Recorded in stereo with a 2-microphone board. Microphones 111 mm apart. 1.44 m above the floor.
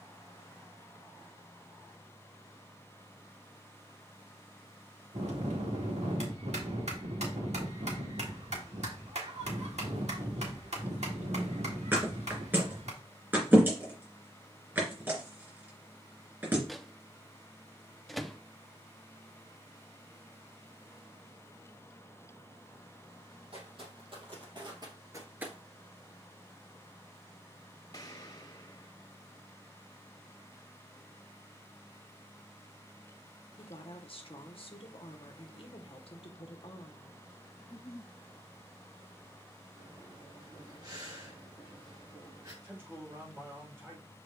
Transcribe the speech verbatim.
Got out a strong suit of armor and even helped him to put it on. Tend to go around my arm tight.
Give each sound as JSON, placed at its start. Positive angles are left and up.
{"t": 5.1, "sound": "a bell", "side_deg": -75, "distance_m": 2.0}
{"t": 11.9, "sound": "a thud", "side_deg": -15, "distance_m": 3.0}
{"t": 16.7, "sound": "a microwave", "side_deg": 0, "distance_m": 0.5}
{"t": 23.5, "sound": "footsteps", "side_deg": -50, "distance_m": 3.5}
{"t": 27.9, "sound": "an explosion", "side_deg": 35, "distance_m": 1.2}
{"t": 33.6, "sound": "a woman speaking", "side_deg": 50, "distance_m": 1.2}
{"t": 37.6, "sound": "a giggle", "side_deg": 35, "distance_m": 0.8}
{"t": 39.8, "sound": "breathing", "side_deg": -35, "distance_m": 3.5}
{"t": 42.6, "sound": "a man speaking", "side_deg": -20, "distance_m": 4.0}